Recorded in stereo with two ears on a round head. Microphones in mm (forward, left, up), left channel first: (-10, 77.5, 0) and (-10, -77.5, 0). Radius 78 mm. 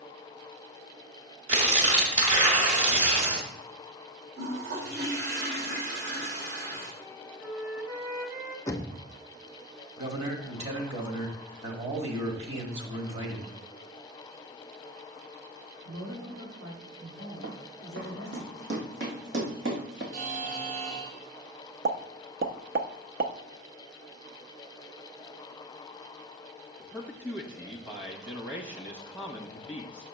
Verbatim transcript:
Governor, Lieutenant Governor, and all the Europeans were invited. What it would look like before is a message. Perpetuity by generation is common to beasts.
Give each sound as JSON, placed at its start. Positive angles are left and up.
{"t": 1.5, "sound": "tearing paper", "side_deg": -45, "distance_m": 1.7}
{"t": 4.4, "sound": "a toilet flushing", "side_deg": -65, "distance_m": 2.5}
{"t": 7.0, "sound": "a flute", "side_deg": -15, "distance_m": 0.9}
{"t": 8.7, "sound": "knocking", "side_deg": 15, "distance_m": 0.6}
{"t": 10.0, "sound": "a man speaking", "side_deg": -40, "distance_m": 1.7}
{"t": 15.8, "sound": "a woman speaking", "side_deg": -70, "distance_m": 1.8}
{"t": 17.4, "sound": "running footsteps", "side_deg": -65, "distance_m": 1.8}
{"t": 20.1, "sound": "a buzzer", "side_deg": -50, "distance_m": 1.6}
{"t": 21.9, "sound": "a pop", "side_deg": -60, "distance_m": 0.6}
{"t": 26.8, "sound": "a man speaking", "side_deg": -10, "distance_m": 1.2}